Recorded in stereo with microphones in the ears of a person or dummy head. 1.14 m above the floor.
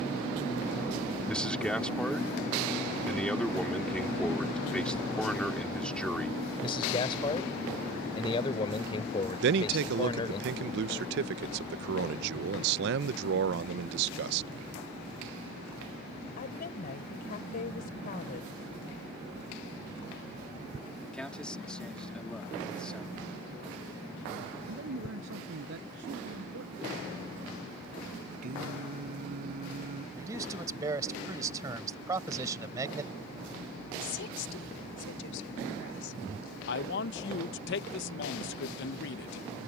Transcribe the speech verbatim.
Missus Gaspard and the other woman came forward to face the coroner and his jury. Missus Gaspard and the other woman came forward. Then he'd take a look at the pink and blue certificates of the Corona Jewel and slam the drawer on them in disgust. At midnight, the cafe was crowded. The Countess exchanged a look with some. Then you learned something that is important. Reduced to its barest, crudest terms, the proposition of magnet. Sixty, said Joseph Barras. I want you to take this manuscript and read it.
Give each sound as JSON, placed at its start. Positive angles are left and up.
{"t": 1.3, "sound": "a man speaking", "side_deg": 5}
{"t": 6.6, "sound": "a man speaking", "side_deg": 30}
{"t": 9.4, "sound": "a man speaking", "side_deg": -60}
{"t": 16.4, "sound": "a woman speaking", "side_deg": 50}
{"t": 21.1, "sound": "a man speaking", "side_deg": 5}
{"t": 24.7, "sound": "a man speaking", "side_deg": -80}
{"t": 28.4, "sound": "singing", "side_deg": -55}
{"t": 30.2, "sound": "a man speaking", "side_deg": -20}
{"t": 34.0, "sound": "a woman speaking", "side_deg": 70}
{"t": 36.7, "sound": "a man speaking", "side_deg": 65}